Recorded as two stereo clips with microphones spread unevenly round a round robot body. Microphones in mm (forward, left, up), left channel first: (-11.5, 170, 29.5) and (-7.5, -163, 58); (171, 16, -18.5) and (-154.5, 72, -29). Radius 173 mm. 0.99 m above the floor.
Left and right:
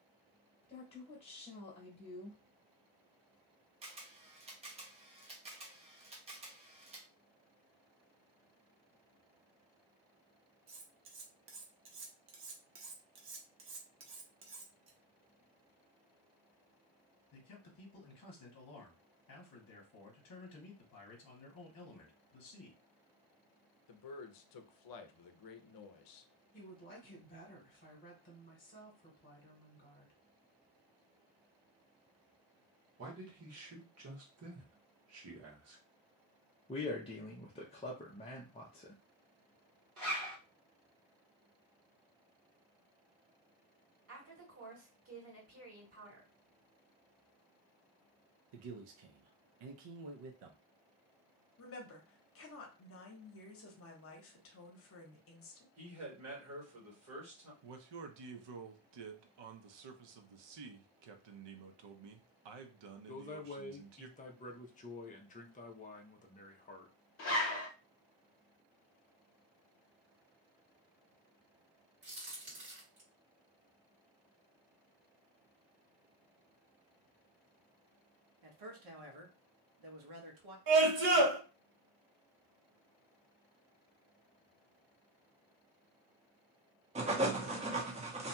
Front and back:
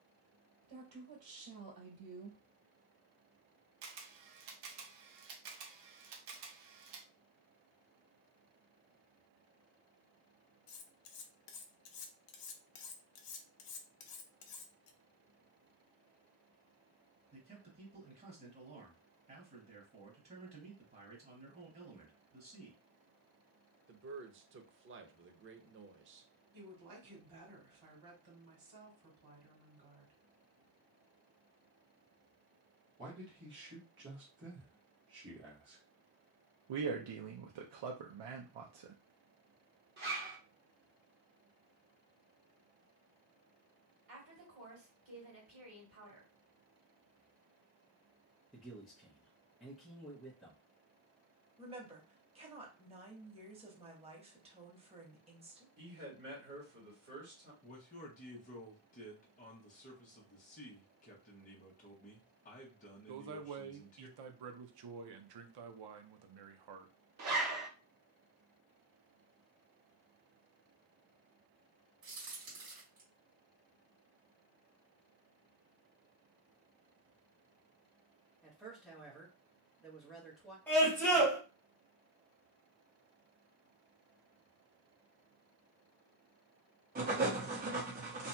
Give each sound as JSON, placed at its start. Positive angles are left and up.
{"t": 0.6, "sound": "a woman speaking", "azimuth_deg": 160, "distance_m": 1.4}
{"t": 3.8, "sound": "a camera shutter", "azimuth_deg": -160, "distance_m": 0.6}
{"t": 10.7, "sound": "cutlery clinking", "azimuth_deg": -35, "distance_m": 0.6}
{"t": 17.3, "sound": "a man speaking", "azimuth_deg": 115, "distance_m": 0.9}
{"t": 23.9, "sound": "a man speaking", "azimuth_deg": 115, "distance_m": 0.6}
{"t": 26.5, "sound": "a woman speaking", "azimuth_deg": 150, "distance_m": 1.7}
{"t": 33.0, "sound": "a man speaking", "azimuth_deg": -135, "distance_m": 1.2}
{"t": 36.7, "sound": "a man speaking", "azimuth_deg": 165, "distance_m": 0.5}
{"t": 40.0, "sound": "a zipper", "azimuth_deg": -130, "distance_m": 1.3}
{"t": 44.1, "sound": "a woman speaking", "azimuth_deg": -135, "distance_m": 2.0}
{"t": 48.5, "sound": "a man speaking", "azimuth_deg": -100, "distance_m": 0.6}
{"t": 51.6, "sound": "a woman speaking", "azimuth_deg": 105, "distance_m": 0.9}
{"t": 55.8, "sound": "a man speaking", "azimuth_deg": -130, "distance_m": 1.7}
{"t": 57.6, "sound": "a man speaking", "azimuth_deg": -80, "distance_m": 0.6}
{"t": 63.1, "sound": "a man speaking", "azimuth_deg": 155, "distance_m": 0.6}
{"t": 67.2, "sound": "a zipper", "azimuth_deg": 140, "distance_m": 1.0}
{"t": 72.0, "sound": "a crack", "azimuth_deg": -145, "distance_m": 1.8}
{"t": 78.4, "sound": "a man speaking", "azimuth_deg": -100, "distance_m": 1.1}
{"t": 80.7, "sound": "a scream", "azimuth_deg": -95, "distance_m": 1.3}
{"t": 87.0, "sound": "writing", "azimuth_deg": -155, "distance_m": 0.7}